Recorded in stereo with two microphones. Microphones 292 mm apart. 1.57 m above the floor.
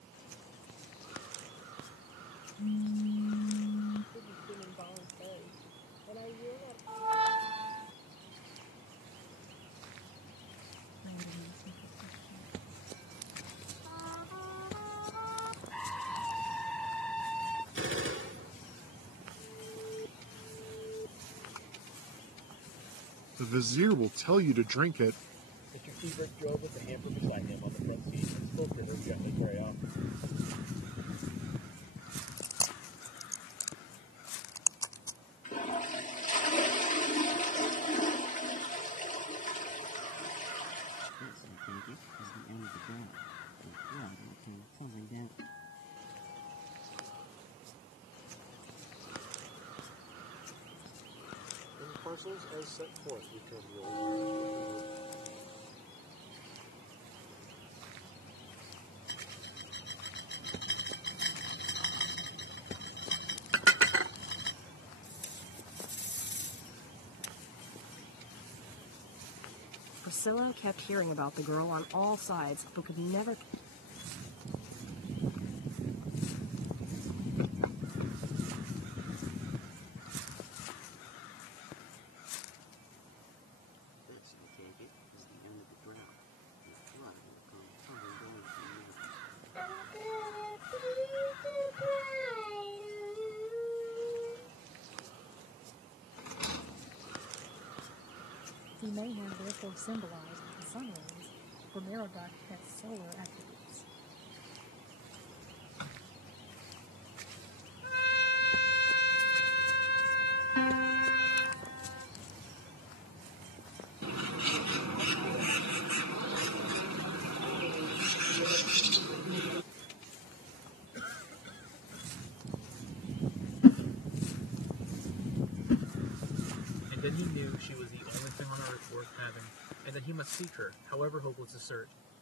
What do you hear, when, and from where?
2.6 s a pop: 40° left (ahead or behind)
4.1 s a woman speaking: 20° left (ahead or behind)
6.9 s a squeak: 20° right (ahead or behind)
11.0 s a woman speaking: 85° left
13.8 s a trumpet: 75° left (ahead or behind)
15.7 s a scream: 5° left (ahead or behind)
17.8 s a gunshot: 45° right (ahead or behind)
19.4 s an alarm: 25° left (ahead or behind)
21.6 s crushing: 80° left
23.4 s a man speaking: 80° right
25.7 s a man speaking: 30° left (ahead or behind)
32.4 s chewing: 10° left (ahead or behind)
35.5 s a toilet flushing: 25° left (ahead or behind)
41.2 s a man speaking: 25° left (ahead or behind)
45.4 s a guitar: 55° left (ahead or behind)
51.8 s a man speaking: 15° right (ahead or behind)
53.8 s a bell: 20° left (ahead or behind)
59.1 s a rattle: 40° left (ahead or behind)
63.5 s dishes clattering: 45° right (ahead or behind)
65.0 s tape being pulled: 35° left (ahead or behind)
70.0 s a woman speaking: 65° left (ahead or behind)
73.5 s footsteps: 70° left (ahead or behind); by 78.1 s 65° left (ahead or behind)
84.1 s a man speaking: 85° left
89.5 s singing: 5° left (ahead or behind)
96.2 s a rattle: 70° left (ahead or behind)
98.8 s a woman speaking: 10° right (ahead or behind)
105.0 s a sliding door: 75° left (ahead or behind)
107.8 s a trumpet: 35° left (ahead or behind)
110.5 s a piano: 70° left (ahead or behind)
114.0 s a bird: 65° right (ahead or behind)
120.9 s a cough: 40° left (ahead or behind)
123.6 s a whoosh: 55° left (ahead or behind)
126.9 s a man speaking: 55° left (ahead or behind)